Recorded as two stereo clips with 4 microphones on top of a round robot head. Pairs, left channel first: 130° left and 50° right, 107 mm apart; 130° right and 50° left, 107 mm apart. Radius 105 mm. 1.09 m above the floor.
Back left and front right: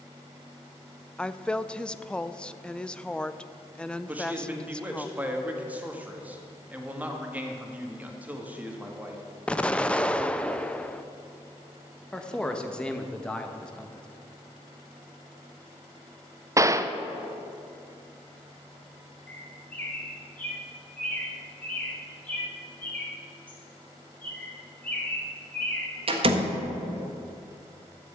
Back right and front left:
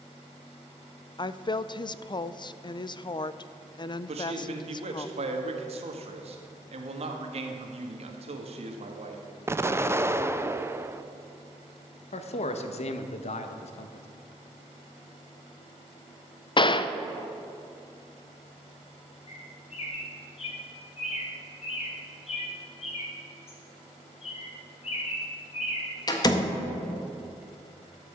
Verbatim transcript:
I felt his pulse and his heart and unfastened his coat. But she has been bewitched by a wicked sorceress, and will not regain her beauty until she is my wife. Carthoris examined the dial of his helmet.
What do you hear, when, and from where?
1.2 s a woman speaking: 150° right, 0.5 m
4.1 s a man speaking: 25° left, 1.5 m
9.5 s an explosion: 65° left, 0.7 m
12.1 s a man speaking: 145° right, 0.9 m
16.6 s a gunshot: 105° right, 0.6 m
19.3 s a bird: 150° right, 3.5 m
26.1 s a door slam: 80° right, 1.4 m